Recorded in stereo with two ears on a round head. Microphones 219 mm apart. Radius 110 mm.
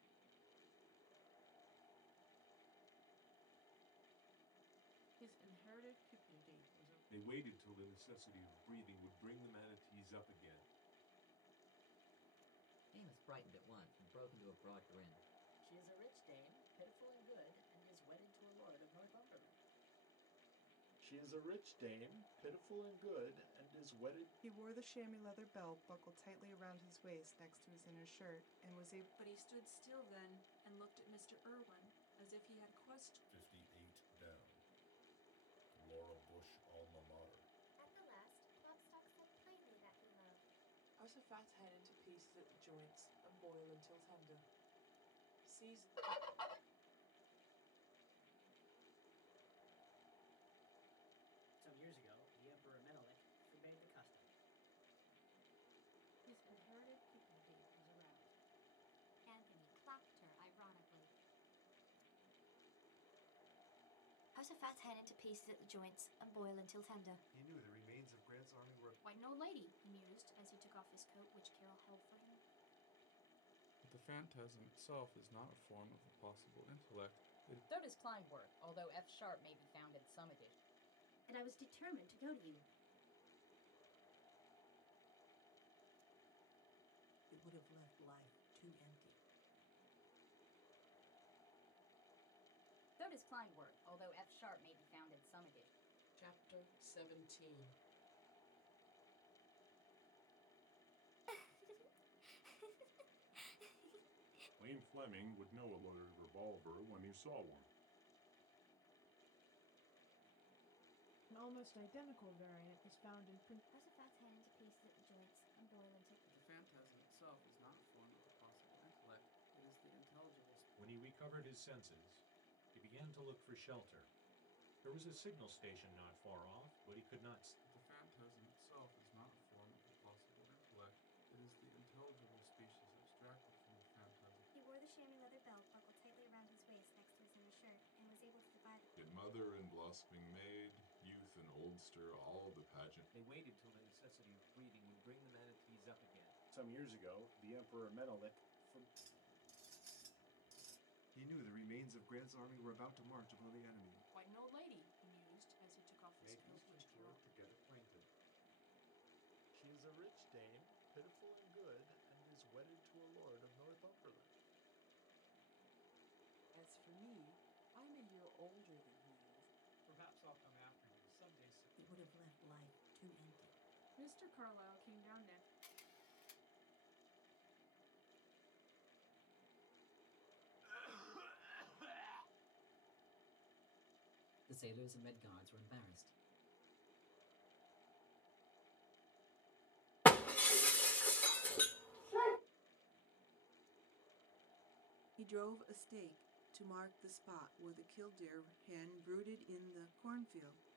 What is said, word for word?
His inherited Hypno Gate was open. They waited till the necessity of breathing would bring the manatees up again. Amos brightened at once and broke into a broad grin. She is a rich dame, pitiful and good, and is wedded to a lord of Northumberland. She is a rich dame, pitiful and good, and is wedded... He wore the chamois leather belt buckled tightly around his waist next to his inner shirt, and was able... But he stood still then, and looked at Mister Irwin, as if he had questioned... Fifty-eight down. Laura Bush alma mater. At the last, Klopstock said plainly that he loved. Cut a fat hen into pieces at the joints, and boil until tender. Season... Some years ago, the Emperor Menelik forbade the custom. His inherited Hypno Gate was aroused. Anthony clapped her ironically. Cut a fat hen into pieces at the joints and boil until tender. He knew the remains of Grant's army were... Why, no lady, he mused as he took off his coat, which Carol held for him. But the phantasm itself is not a form of a possible intellect. It... So does Kleinworth, although F sharp may be found in some editions. And I was determined to go to you. It would have left life too empty. So does Kleinworth, although F sharp may be found in some editions. Chapter seventeen. Wayne Fleming would know a loaded revolver when he saw one. An almost identical variant was found in Prince. Cut a fat hen into pieces at the joints and boil until... The phantasm itself is not a form of a possible intellect. It is the intelligible... When he recovered his senses, he began to look for shelter. There was a signal station not far off, but he could not... The phantasm itself is not a form of a possible intellect. It is the intelligible species abstracted from the phantasm. He wore the chamois leather belt buckled tightly around his waist next to his inner shirt, and was able to divide it. In mother and blossoming maid, youth and oldster, all of the pageant. They waited till the necessity of breathing would bring the manatees up again. Some years ago, the Emperor Menelik... For... He knew the remains of Grant's army were about to march upon the enemy. Why, no lady, he mused as he took off his coat, which Carol to get acquainted. She is a rich dame, pitiful and good, and is wedded to a lord of Northumberland. As for me, I'm a year older than he is. Perhaps I'll come after you someday soon. It would have left life too empty. Mister Carlyle came down next. The sailors and Med Guards were embarrassed. He drove a stake to mark the spot where the killdeer hen brooded in the cornfield.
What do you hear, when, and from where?
5.2 s a woman speaking: 5° left (ahead or behind), 1.0 m
7.1 s a man speaking: 50° left (ahead or behind), 1.1 m
12.9 s a man speaking: 50° left (ahead or behind), 0.5 m
15.6 s a man speaking: 85° left, 1.1 m
21.0 s a man speaking: 25° right (ahead or behind), 1.0 m
24.4 s a woman speaking: centre (ahead or behind), 0.6 m
29.2 s a woman speaking: 60° left (ahead or behind), 1.2 m
33.3 s a man speaking: 25° left (ahead or behind), 1.3 m
37.8 s a woman speaking: 40° left (ahead or behind), 1.6 m
41.0 s a woman speaking: 15° right (ahead or behind), 1.2 m
46.0 s a bird: 15° left (ahead or behind), 0.6 m
51.6 s a man speaking: 45° left (ahead or behind), 1.3 m
56.3 s a woman speaking: 30° right (ahead or behind), 1.0 m
59.3 s a woman speaking: 65° left (ahead or behind), 0.9 m
64.3 s a woman speaking: 80° left, 0.8 m
67.3 s a man speaking: 70° left (ahead or behind), 1.0 m
69.0 s a woman speaking: 55° left (ahead or behind), 0.9 m
73.8 s a man speaking: 30° left (ahead or behind), 0.5 m
77.7 s a woman speaking: 20° left (ahead or behind), 0.6 m
81.3 s a woman speaking: 50° left (ahead or behind), 1.5 m
87.3 s a man speaking: 70° left (ahead or behind), 1.0 m
93.0 s a woman speaking: 10° left (ahead or behind), 0.9 m
96.2 s a woman speaking: 40° left (ahead or behind), 1.6 m
101.3 s a giggle: centre (ahead or behind), 0.6 m
104.6 s a man speaking: 45° right (ahead or behind), 0.7 m
111.3 s a woman speaking: 30° left (ahead or behind), 0.8 m
113.7 s a woman speaking: 35° left (ahead or behind), 0.6 m
116.3 s a man speaking: 50° left (ahead or behind), 0.9 m
120.8 s a man speaking: 45° right (ahead or behind), 0.8 m
127.6 s a man speaking: 55° left (ahead or behind), 1.2 m
134.5 s a woman speaking: 85° left, 1.2 m
139.0 s a man speaking: 60° left (ahead or behind), 1.1 m
143.1 s a man speaking: 60° right (ahead or behind), 0.9 m
146.5 s a man speaking: 15° right (ahead or behind), 0.8 m
149.0 s a clink: 30° right (ahead or behind), 1.4 m
151.2 s a man speaking: 60° left (ahead or behind), 1.0 m
154.1 s a woman speaking: 70° left (ahead or behind), 0.8 m
156.2 s a man speaking: 50° left (ahead or behind), 1.5 m
159.5 s a man speaking: 60° right (ahead or behind), 0.7 m
166.5 s a woman speaking: 20° right (ahead or behind), 0.6 m
169.9 s a man speaking: 30° left (ahead or behind), 1.5 m
171.8 s a man speaking: 55° left (ahead or behind), 0.9 m
174.0 s a woman speaking: 45° right (ahead or behind), 1.2 m
175.6 s a camera shutter: 75° left (ahead or behind), 1.0 m
180.6 s a cough: 5° right (ahead or behind), 0.5 m
184.5 s a man speaking: 50° left (ahead or behind), 1.4 m
190.1 s breaking glass: 5° left (ahead or behind), 0.6 m
195.2 s a woman speaking: 55° right (ahead or behind), 0.5 m